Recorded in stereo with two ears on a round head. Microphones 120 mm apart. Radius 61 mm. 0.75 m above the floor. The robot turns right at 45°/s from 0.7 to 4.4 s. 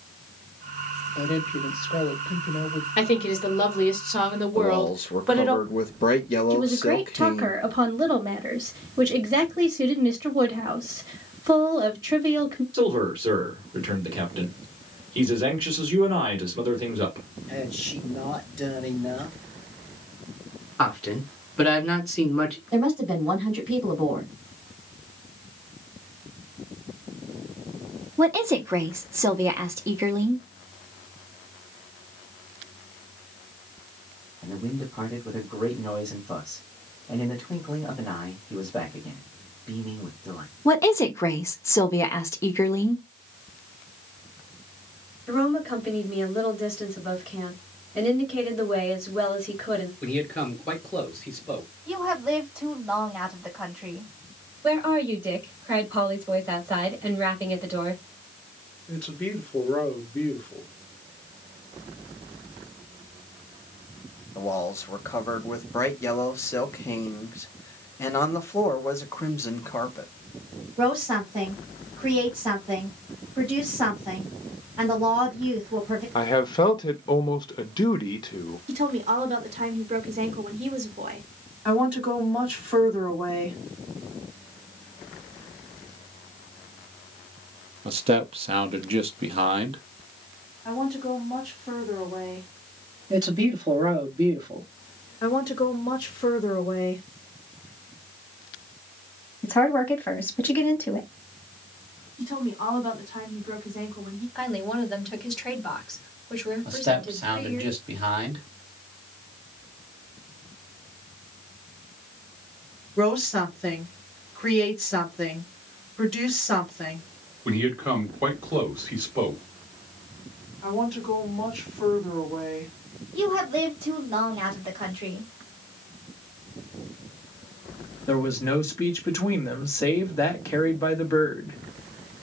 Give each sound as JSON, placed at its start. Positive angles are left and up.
{"t": 1.1, "sound": "a woman speaking", "azimuth_deg": 50, "distance_m": 3.0}
{"t": 3.0, "sound": "a woman speaking", "azimuth_deg": 125, "distance_m": 1.5}
{"t": 4.5, "sound": "a man speaking", "side_deg": 45, "distance_m": 0.5}
{"t": 6.5, "sound": "a woman speaking", "side_deg": -25, "distance_m": 1.2}
{"t": 12.7, "sound": "a man speaking", "side_deg": -35, "distance_m": 2.5}
{"t": 17.5, "sound": "a man speaking", "side_deg": 0, "distance_m": 3.0}
{"t": 20.8, "sound": "a man speaking", "side_deg": 5, "distance_m": 2.5}
{"t": 22.7, "sound": "a woman speaking", "side_deg": -5, "distance_m": 4.0}
{"t": 28.2, "sound": "a woman speaking", "side_deg": -20, "distance_m": 0.6}
{"t": 34.4, "sound": "a man speaking", "side_deg": 5, "distance_m": 4.0}
{"t": 40.6, "sound": "a woman speaking", "side_deg": 20, "distance_m": 0.5}
{"t": 45.3, "sound": "a woman speaking", "side_deg": -5, "distance_m": 3.5}
{"t": 50.0, "sound": "a man speaking", "side_deg": 5, "distance_m": 3.0}
{"t": 51.9, "sound": "a woman speaking", "side_deg": -15, "distance_m": 4.0}
{"t": 54.6, "sound": "a woman speaking", "side_deg": -15, "distance_m": 3.5}
{"t": 58.9, "sound": "a man speaking", "side_deg": 10, "distance_m": 2.0}
{"t": 64.3, "sound": "a man speaking", "side_deg": 20, "distance_m": 0.8}
{"t": 70.8, "sound": "a woman speaking", "side_deg": -10, "distance_m": 3.5}
{"t": 76.2, "sound": "a man speaking", "side_deg": 30, "distance_m": 0.5}
{"t": 78.7, "sound": "a woman speaking", "side_deg": -45, "distance_m": 1.0}
{"t": 81.7, "sound": "a woman speaking", "side_deg": -10, "distance_m": 3.5}
{"t": 87.8, "sound": "a man speaking", "side_deg": -40, "distance_m": 0.5}
{"t": 90.7, "sound": "a woman speaking", "side_deg": 0, "distance_m": 1.7}
{"t": 93.1, "sound": "a man speaking", "side_deg": -30, "distance_m": 1.3}
{"t": 95.2, "sound": "a woman speaking", "side_deg": 30, "distance_m": 0.7}
{"t": 99.4, "sound": "a woman speaking", "side_deg": 15, "distance_m": 1.2}
{"t": 102.2, "sound": "a woman speaking", "side_deg": -30, "distance_m": 3.0}
{"t": 104.3, "sound": "a woman speaking", "side_deg": 5, "distance_m": 1.7}
{"t": 106.7, "sound": "a man speaking", "side_deg": -40, "distance_m": 1.8}
{"t": 113.0, "sound": "a woman speaking", "side_deg": 0, "distance_m": 3.0}
{"t": 117.5, "sound": "a man speaking", "side_deg": -15, "distance_m": 2.5}
{"t": 120.6, "sound": "a woman speaking", "side_deg": 0, "distance_m": 2.0}
{"t": 123.1, "sound": "a woman speaking", "side_deg": -30, "distance_m": 2.5}
{"t": 128.1, "sound": "a man speaking", "side_deg": 20, "distance_m": 1.0}